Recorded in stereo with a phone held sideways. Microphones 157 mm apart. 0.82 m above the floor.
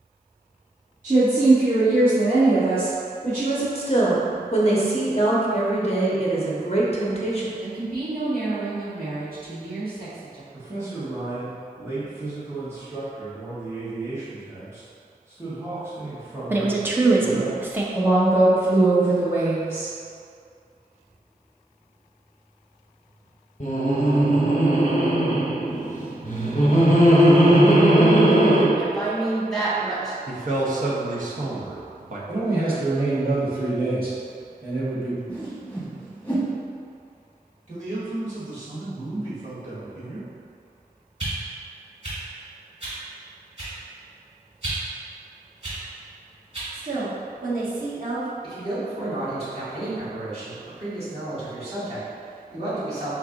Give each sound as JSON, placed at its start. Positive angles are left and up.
{"t": 1.0, "sound": "a woman speaking", "side_deg": -50, "distance_m": 1.3}
{"t": 3.8, "sound": "a woman speaking", "side_deg": 40, "distance_m": 0.7}
{"t": 7.6, "sound": "a woman speaking", "side_deg": -65, "distance_m": 1.7}
{"t": 10.5, "sound": "a man speaking", "side_deg": -20, "distance_m": 1.0}
{"t": 16.5, "sound": "a woman speaking", "side_deg": -15, "distance_m": 0.5}
{"t": 17.9, "sound": "a woman speaking", "side_deg": -15, "distance_m": 1.7}
{"t": 23.6, "sound": "laughter", "side_deg": 50, "distance_m": 0.9}
{"t": 28.8, "sound": "a woman speaking", "side_deg": 0, "distance_m": 1.3}
{"t": 30.3, "sound": "a man speaking", "side_deg": -55, "distance_m": 0.9}
{"t": 32.3, "sound": "a man speaking", "side_deg": -70, "distance_m": 1.6}
{"t": 35.3, "sound": "a whoosh", "side_deg": 10, "distance_m": 1.2}
{"t": 37.7, "sound": "a man speaking", "side_deg": -50, "distance_m": 1.7}
{"t": 41.2, "sound": "a whoosh", "side_deg": -45, "distance_m": 1.7}
{"t": 46.7, "sound": "a woman speaking", "side_deg": -60, "distance_m": 1.3}
{"t": 48.4, "sound": "a man speaking", "side_deg": -40, "distance_m": 1.9}